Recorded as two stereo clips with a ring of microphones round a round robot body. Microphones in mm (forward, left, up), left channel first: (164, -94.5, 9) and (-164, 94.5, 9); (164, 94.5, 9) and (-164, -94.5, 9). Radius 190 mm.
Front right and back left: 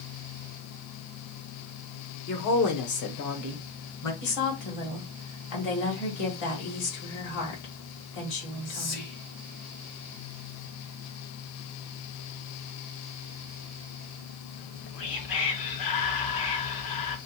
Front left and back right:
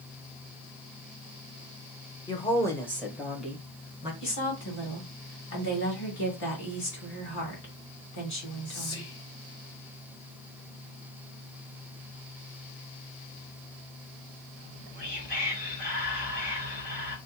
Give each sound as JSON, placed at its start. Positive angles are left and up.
{"t": 2.3, "sound": "a woman speaking", "azimuth_deg": -40, "distance_m": 1.3}
{"t": 4.2, "sound": "a woman speaking", "azimuth_deg": -30, "distance_m": 3.5}
{"t": 8.7, "sound": "whispering", "azimuth_deg": -25, "distance_m": 4.0}
{"t": 14.6, "sound": "whispering", "azimuth_deg": -35, "distance_m": 2.0}